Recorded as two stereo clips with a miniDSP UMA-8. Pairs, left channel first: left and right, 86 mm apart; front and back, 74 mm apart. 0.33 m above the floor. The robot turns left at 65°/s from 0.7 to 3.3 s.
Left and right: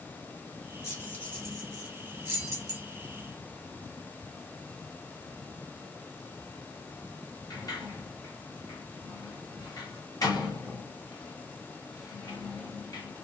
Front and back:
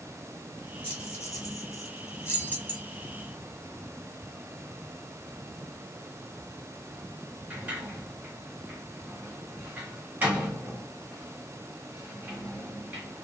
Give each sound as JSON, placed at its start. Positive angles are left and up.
{"t": 0.8, "sound": "keys jangling", "azimuth_deg": 55, "distance_m": 1.1}
{"t": 7.5, "sound": "a sliding door", "azimuth_deg": 120, "distance_m": 1.2}